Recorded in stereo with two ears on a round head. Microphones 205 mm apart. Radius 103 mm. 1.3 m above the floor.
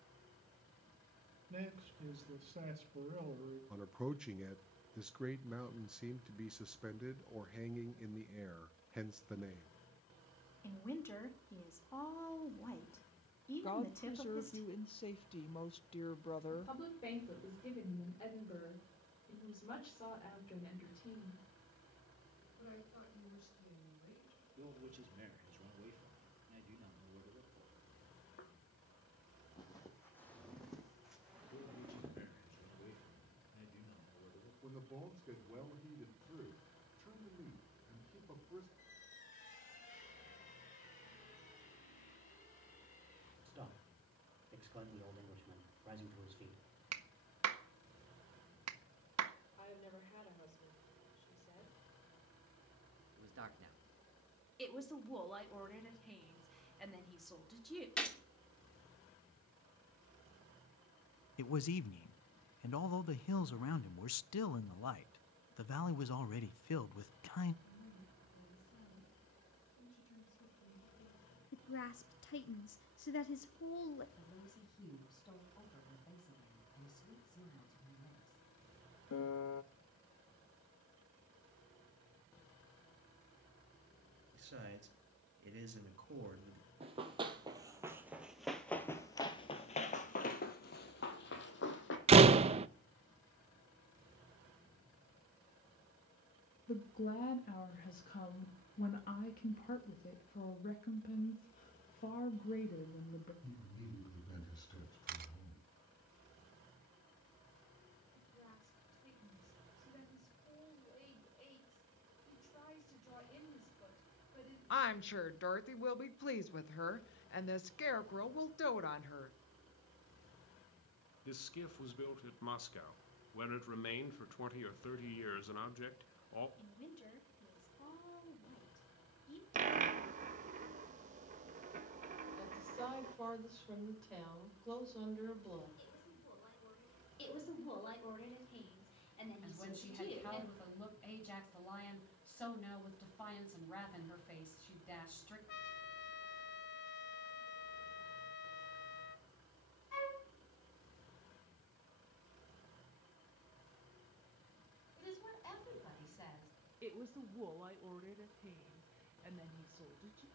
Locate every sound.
1.5 s a man speaking: 30° right (ahead or behind), 2.5 m
3.7 s a man speaking: 5° right (ahead or behind), 0.6 m
10.6 s a woman speaking: 10° left (ahead or behind), 2 m
13.6 s a woman speaking: 25° left (ahead or behind), 0.8 m
16.5 s a woman speaking: 25° left (ahead or behind), 5 m
22.6 s a woman speaking: 75° left (ahead or behind), 7.5 m
24.6 s a man speaking: 35° right (ahead or behind), 2.5 m
28.4 s footsteps: 45° left (ahead or behind), 1.9 m; by 32.3 s 10° right (ahead or behind), 4 m
31.5 s a man speaking: 45° left (ahead or behind), 3 m
34.6 s a man speaking: 5° right (ahead or behind), 2.5 m
38.8 s a squeak: 35° left (ahead or behind), 3.5 m
43.5 s a man speaking: 10° right (ahead or behind), 3 m
46.9 s a clap: 75° right (ahead or behind), 1.5 m
49.6 s a woman speaking: 30° left (ahead or behind), 5.5 m
53.2 s a man speaking: 60° right (ahead or behind), 1.6 m
54.6 s a woman speaking: centre (ahead or behind), 3 m
58.0 s a gunshot: 5° left (ahead or behind), 2.5 m
61.4 s a man speaking: 80° left, 0.5 m
67.6 s a woman speaking: 70° left (ahead or behind), 6 m
71.5 s a woman speaking: 55° left (ahead or behind), 0.8 m
74.2 s a woman speaking: 20° left (ahead or behind), 6.5 m
79.1 s a piano: 70° left (ahead or behind), 0.6 m
84.3 s a man speaking: 50° right (ahead or behind), 3 m
86.8 s running footsteps: 25° right (ahead or behind), 2 m; by 92.0 s 55° left (ahead or behind), 2.5 m
92.1 s a door slam: 25° right (ahead or behind), 0.6 m
96.7 s a woman speaking: 40° left (ahead or behind), 1.7 m
103.4 s a man speaking: 20° left (ahead or behind), 8 m
105.1 s a camera shutter: 40° right (ahead or behind), 0.9 m
108.1 s a woman speaking: 15° left (ahead or behind), 6 m
114.7 s a woman speaking: 50° left (ahead or behind), 1.0 m
121.2 s a man speaking: 75° left (ahead or behind), 1.4 m
126.6 s a woman speaking: 35° left (ahead or behind), 3.5 m
129.5 s a dropped coin: 35° right (ahead or behind), 0.6 m
132.4 s a woman speaking: 5° left (ahead or behind), 5 m
135.8 s a woman speaking: 55° left (ahead or behind), 5.5 m
137.2 s a woman speaking: 25° left (ahead or behind), 4 m
139.4 s a woman speaking: 5° left (ahead or behind), 7 m
145.5 s a trumpet: 50° left (ahead or behind), 1.3 m
149.9 s a flute: 75° left (ahead or behind), 4.5 m
155.0 s a woman speaking: 15° left (ahead or behind), 7.5 m
156.8 s a woman speaking: 10° right (ahead or behind), 1.0 m